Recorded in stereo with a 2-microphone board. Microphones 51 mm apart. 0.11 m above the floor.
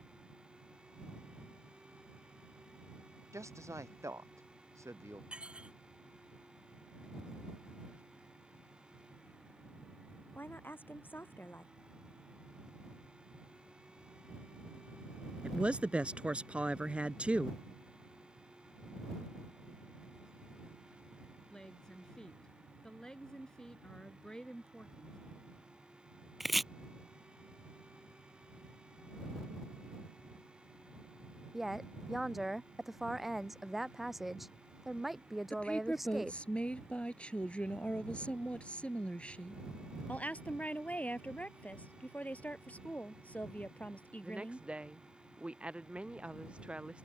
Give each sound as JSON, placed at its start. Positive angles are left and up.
{"t": 3.3, "sound": "a man speaking", "side_deg": -85}
{"t": 5.3, "sound": "dishes clattering", "side_deg": -20}
{"t": 10.3, "sound": "a woman speaking", "side_deg": 45}
{"t": 15.4, "sound": "a man speaking", "side_deg": -25}
{"t": 21.5, "sound": "a woman speaking", "side_deg": 15}
{"t": 26.4, "sound": "chopping", "side_deg": 0}
{"t": 31.5, "sound": "a woman speaking", "side_deg": -5}
{"t": 35.5, "sound": "a woman speaking", "side_deg": 25}
{"t": 40.1, "sound": "a woman speaking", "side_deg": 30}
{"t": 44.2, "sound": "a woman speaking", "side_deg": -25}